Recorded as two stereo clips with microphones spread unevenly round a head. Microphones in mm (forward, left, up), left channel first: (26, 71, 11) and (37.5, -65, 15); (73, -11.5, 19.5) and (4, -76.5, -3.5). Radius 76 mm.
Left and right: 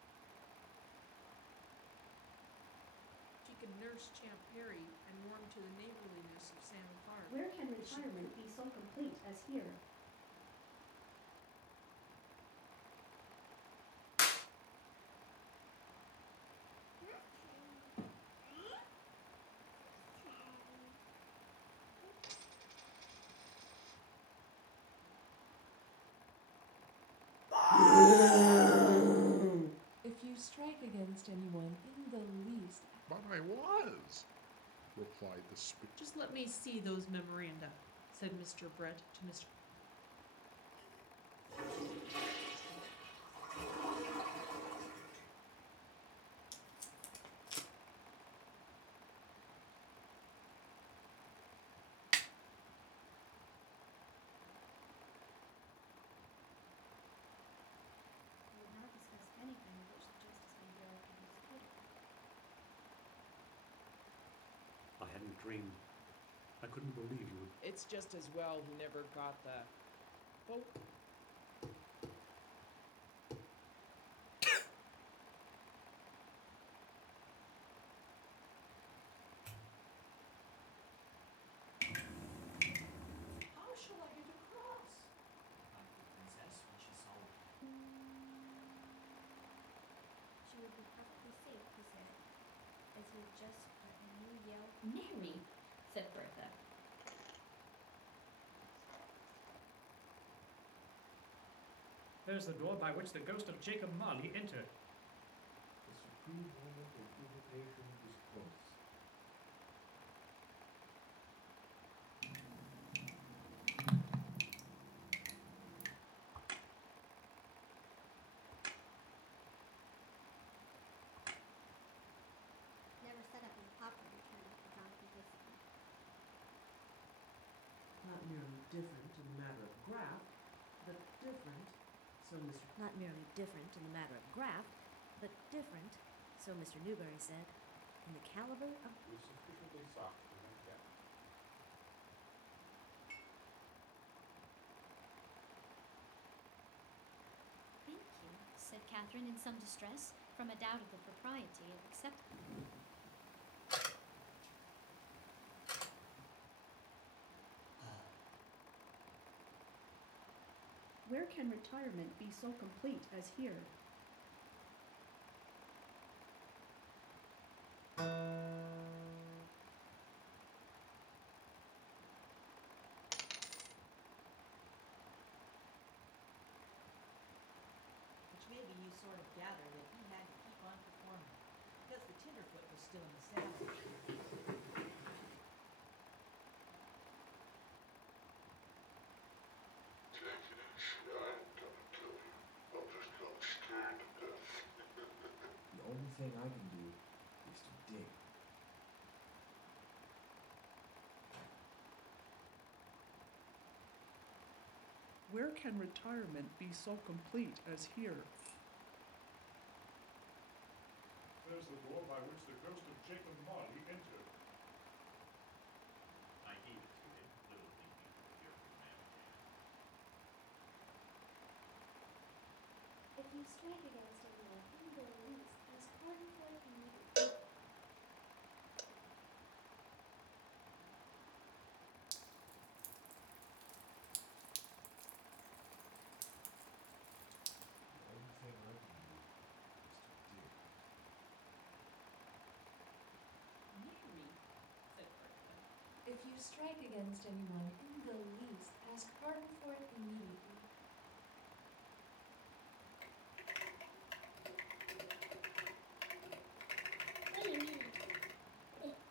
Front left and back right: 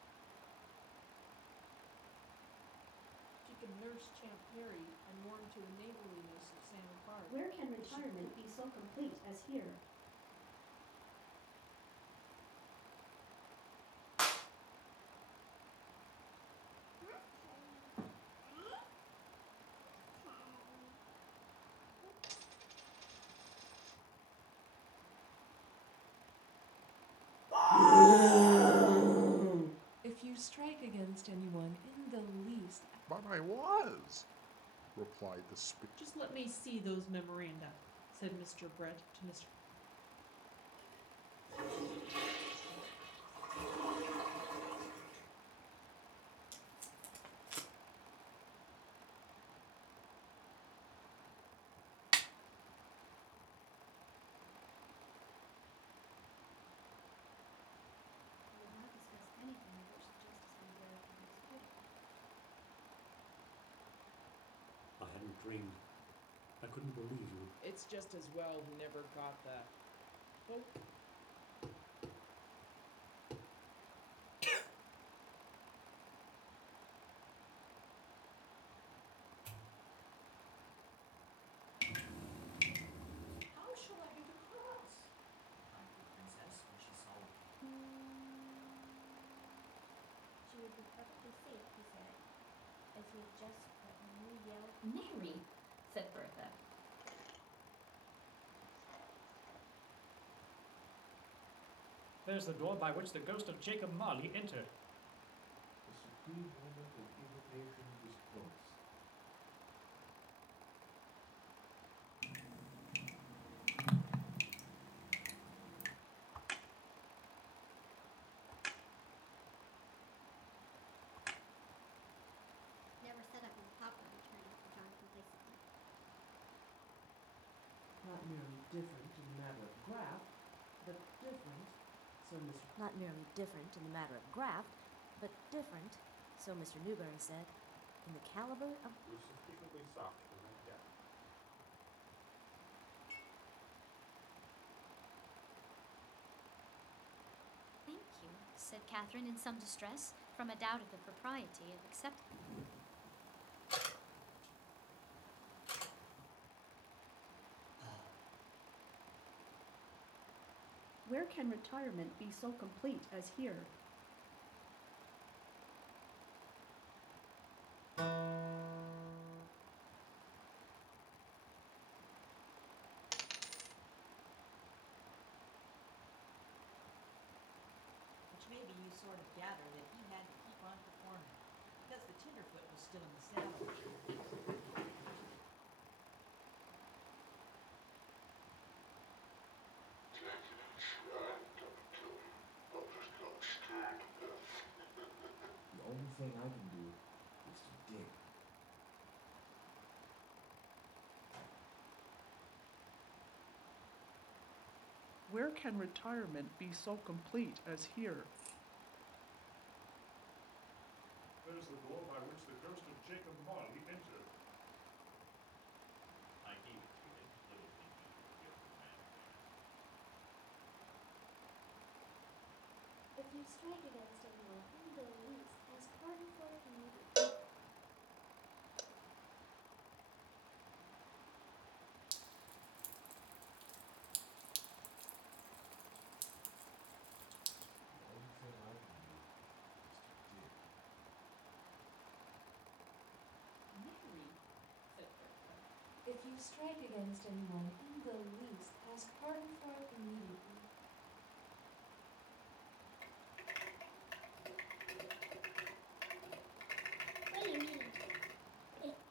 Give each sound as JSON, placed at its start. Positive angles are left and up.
{"t": 3.5, "sound": "a woman speaking", "azimuth_deg": 100, "distance_m": 0.7}
{"t": 7.3, "sound": "a woman speaking", "azimuth_deg": -175, "distance_m": 2.5}
{"t": 14.2, "sound": "a clap", "azimuth_deg": 130, "distance_m": 0.7}
{"t": 17.0, "sound": "a child speaking", "azimuth_deg": 145, "distance_m": 0.7}
{"t": 22.2, "sound": "a dropped coin", "azimuth_deg": -145, "distance_m": 2.5}
{"t": 27.5, "sound": "a scream", "azimuth_deg": 95, "distance_m": 1.3}
{"t": 30.0, "sound": "a woman speaking", "azimuth_deg": -145, "distance_m": 0.8}
{"t": 33.1, "sound": "a man speaking", "azimuth_deg": -90, "distance_m": 0.5}
{"t": 36.0, "sound": "a woman speaking", "azimuth_deg": 80, "distance_m": 0.9}
{"t": 39.5, "sound": "a toilet flushing", "azimuth_deg": 175, "distance_m": 3.5}
{"t": 46.5, "sound": "tape being pulled", "azimuth_deg": 155, "distance_m": 0.9}
{"t": 52.1, "sound": "a snare drum", "azimuth_deg": -120, "distance_m": 0.6}
{"t": 58.5, "sound": "a woman speaking", "azimuth_deg": 50, "distance_m": 1.6}
{"t": 65.0, "sound": "a man speaking", "azimuth_deg": 15, "distance_m": 1.1}
{"t": 67.6, "sound": "a woman speaking", "azimuth_deg": 55, "distance_m": 0.5}
{"t": 70.8, "sound": "a thud", "azimuth_deg": 130, "distance_m": 0.6}
{"t": 74.4, "sound": "a cough", "azimuth_deg": 85, "distance_m": 0.6}
{"t": 79.5, "sound": "a pop", "azimuth_deg": -170, "distance_m": 1.4}
{"t": 81.8, "sound": "dripping", "azimuth_deg": 25, "distance_m": 1.2}
{"t": 83.5, "sound": "a man speaking", "azimuth_deg": 180, "distance_m": 3.0}
{"t": 87.6, "sound": "a piano", "azimuth_deg": 80, "distance_m": 2.0}
{"t": 90.5, "sound": "a woman speaking", "azimuth_deg": 110, "distance_m": 1.3}
{"t": 94.8, "sound": "a woman speaking", "azimuth_deg": 150, "distance_m": 1.5}
{"t": 97.0, "sound": "a squeak", "azimuth_deg": 30, "distance_m": 0.7}
{"t": 102.3, "sound": "a man speaking", "azimuth_deg": -110, "distance_m": 1.0}
{"t": 105.9, "sound": "a man speaking", "azimuth_deg": 130, "distance_m": 2.0}
{"t": 112.2, "sound": "dripping", "azimuth_deg": -20, "distance_m": 0.6}
{"t": 116.3, "sound": "a crack", "azimuth_deg": -35, "distance_m": 1.2}
{"t": 123.0, "sound": "a woman speaking", "azimuth_deg": -160, "distance_m": 1.1}
{"t": 128.0, "sound": "a woman speaking", "azimuth_deg": 100, "distance_m": 1.2}
{"t": 132.8, "sound": "a woman speaking", "azimuth_deg": -105, "distance_m": 0.6}
{"t": 139.1, "sound": "a man speaking", "azimuth_deg": 140, "distance_m": 3.5}
{"t": 143.1, "sound": "dishes clattering", "azimuth_deg": 70, "distance_m": 2.0}
{"t": 147.9, "sound": "a woman speaking", "azimuth_deg": -45, "distance_m": 0.7}
{"t": 152.3, "sound": "a camera shutter", "azimuth_deg": 35, "distance_m": 1.5}
{"t": 157.8, "sound": "breathing", "azimuth_deg": 155, "distance_m": 1.2}
{"t": 161.1, "sound": "a woman speaking", "azimuth_deg": -65, "distance_m": 0.7}
{"t": 168.0, "sound": "a guitar", "azimuth_deg": 170, "distance_m": 4.5}
{"t": 173.1, "sound": "a dropped coin", "azimuth_deg": 5, "distance_m": 0.8}
{"t": 178.3, "sound": "a man speaking", "azimuth_deg": -150, "distance_m": 1.1}
{"t": 183.4, "sound": "running footsteps", "azimuth_deg": 95, "distance_m": 3.0}
{"t": 190.1, "sound": "laughter", "azimuth_deg": 105, "distance_m": 4.0}
{"t": 195.7, "sound": "a man speaking", "azimuth_deg": 50, "distance_m": 1.8}
{"t": 201.3, "sound": "a gunshot", "azimuth_deg": 155, "distance_m": 4.0}
{"t": 205.3, "sound": "a woman speaking", "azimuth_deg": -60, "distance_m": 0.6}
{"t": 208.3, "sound": "a crack", "azimuth_deg": 180, "distance_m": 0.7}
{"t": 211.4, "sound": "a man speaking", "azimuth_deg": 155, "distance_m": 3.0}
{"t": 216.4, "sound": "a man speaking", "azimuth_deg": 125, "distance_m": 4.0}
{"t": 223.2, "sound": "a woman speaking", "azimuth_deg": 145, "distance_m": 3.0}
{"t": 227.2, "sound": "a cowbell", "azimuth_deg": -100, "distance_m": 0.8}
{"t": 232.1, "sound": "dripping", "azimuth_deg": -105, "distance_m": 0.5}
{"t": 237.9, "sound": "a man speaking", "azimuth_deg": 105, "distance_m": 4.5}
{"t": 243.7, "sound": "a woman speaking", "azimuth_deg": 70, "distance_m": 2.5}
{"t": 246.1, "sound": "a woman speaking", "azimuth_deg": 75, "distance_m": 2.5}
{"t": 253.0, "sound": "typing on a keyboard", "azimuth_deg": 55, "distance_m": 1.2}
{"t": 257.3, "sound": "a child speaking", "azimuth_deg": -130, "distance_m": 1.6}